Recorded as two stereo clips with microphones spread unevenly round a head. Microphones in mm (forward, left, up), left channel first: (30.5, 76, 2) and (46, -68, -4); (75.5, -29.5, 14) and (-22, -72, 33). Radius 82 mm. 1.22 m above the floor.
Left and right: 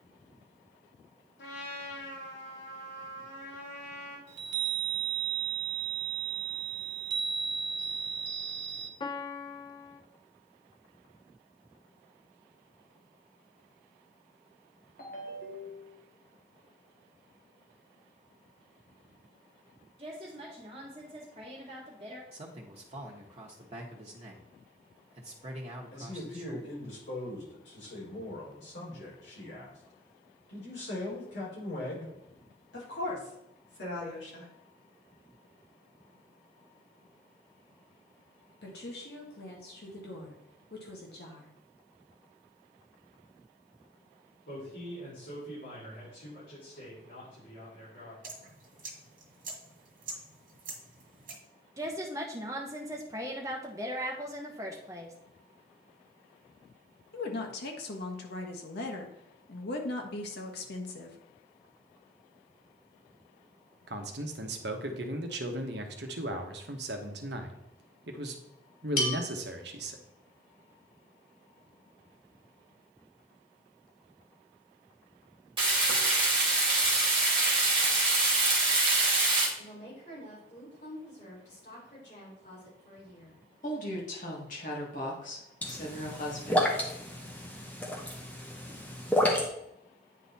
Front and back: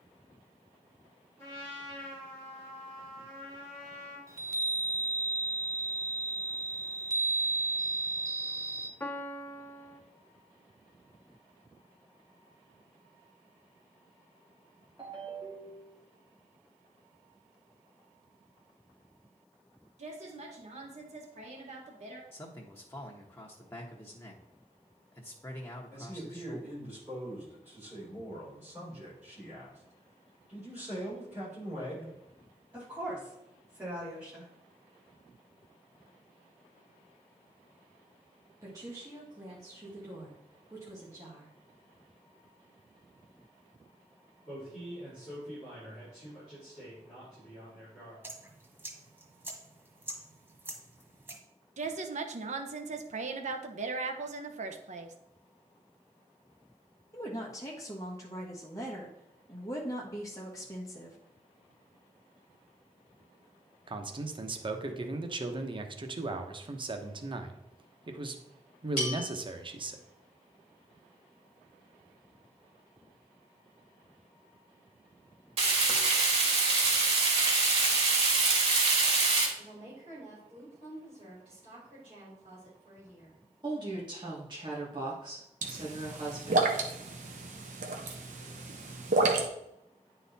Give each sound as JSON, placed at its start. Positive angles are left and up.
{"t": 1.4, "sound": "a trumpet", "azimuth_deg": 100, "distance_m": 2.5}
{"t": 4.3, "sound": "a chime", "azimuth_deg": -95, "distance_m": 1.0}
{"t": 9.0, "sound": "a piano", "azimuth_deg": 60, "distance_m": 0.7}
{"t": 15.0, "sound": "a ringtone", "azimuth_deg": 140, "distance_m": 1.4}
{"t": 20.0, "sound": "a woman speaking", "azimuth_deg": -145, "distance_m": 2.0}
{"t": 22.3, "sound": "a man speaking", "azimuth_deg": -40, "distance_m": 1.1}
{"t": 25.9, "sound": "a man speaking", "azimuth_deg": 125, "distance_m": 4.0}
{"t": 32.7, "sound": "a woman speaking", "azimuth_deg": 120, "distance_m": 3.5}
{"t": 38.6, "sound": "a woman speaking", "azimuth_deg": 130, "distance_m": 1.7}
{"t": 44.5, "sound": "a man speaking", "azimuth_deg": 115, "distance_m": 4.5}
{"t": 48.2, "sound": "dripping", "azimuth_deg": -100, "distance_m": 1.6}
{"t": 51.8, "sound": "a woman speaking", "azimuth_deg": -155, "distance_m": 0.9}
{"t": 57.1, "sound": "a woman speaking", "azimuth_deg": 90, "distance_m": 1.3}
{"t": 63.9, "sound": "a man speaking", "azimuth_deg": -110, "distance_m": 1.0}
{"t": 69.0, "sound": "a bell", "azimuth_deg": 85, "distance_m": 2.5}
{"t": 75.6, "sound": "frying", "azimuth_deg": -145, "distance_m": 2.0}
{"t": 79.6, "sound": "a woman speaking", "azimuth_deg": 150, "distance_m": 3.5}
{"t": 83.6, "sound": "a woman speaking", "azimuth_deg": 140, "distance_m": 1.9}
{"t": 85.6, "sound": "a pop", "azimuth_deg": 180, "distance_m": 0.9}